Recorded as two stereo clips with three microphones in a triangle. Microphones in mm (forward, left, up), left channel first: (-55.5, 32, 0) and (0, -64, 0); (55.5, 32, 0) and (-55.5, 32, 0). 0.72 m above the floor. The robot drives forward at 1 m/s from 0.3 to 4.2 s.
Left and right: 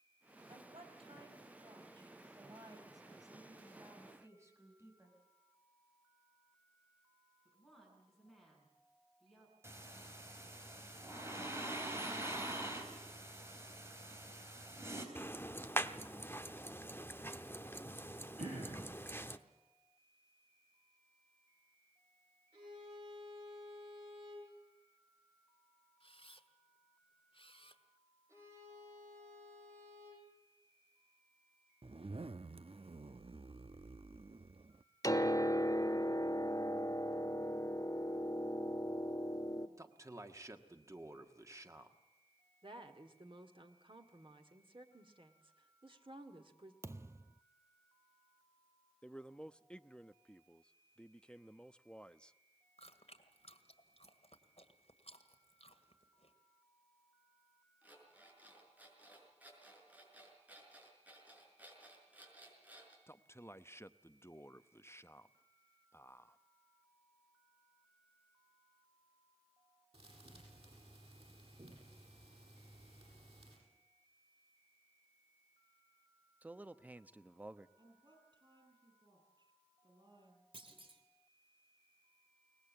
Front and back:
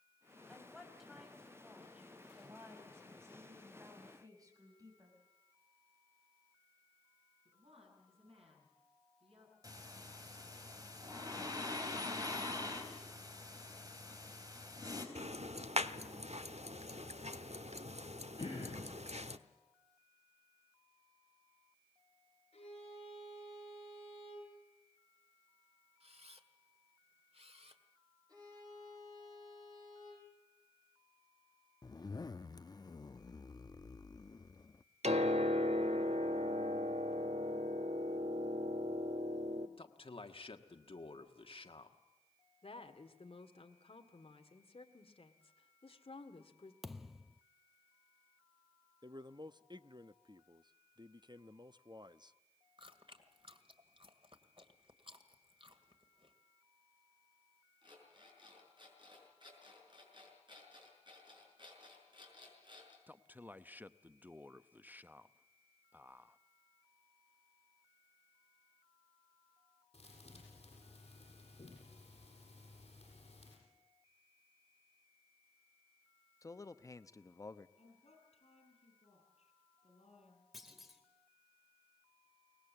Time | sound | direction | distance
0.5 | a woman speaking | 85° right | 5 m
7.5 | a woman speaking | 150° right | 9.5 m
9.6 | breathing | 125° right | 4.5 m
15.2 | ticking | 170° right | 1.0 m
18.4 | throat clearing | 50° right | 8.5 m
22.5 | a violin | 25° right | 9.5 m
26.0 | a camera shutter | 155° left | 1.5 m
28.3 | a violin | 125° right | 8 m
31.8 | a zipper | 45° right | 0.6 m
35.0 | a piano | straight behind | 1.1 m
39.8 | a man speaking | 5° right | 1.6 m
42.6 | a woman speaking | 25° right | 1.7 m
46.8 | a thud | 90° right | 0.8 m
49.0 | a man speaking | 160° right | 0.6 m
52.8 | chewing | 140° left | 1.8 m
57.8 | an alarm clock | 135° right | 5.5 m
63.1 | a man speaking | 135° left | 0.7 m
69.9 | a thud | 25° right | 8.5 m
76.4 | a man speaking | straight ahead | 0.8 m
77.8 | a woman speaking | 15° right | 9 m
80.5 | a clunk | 90° right | 3 m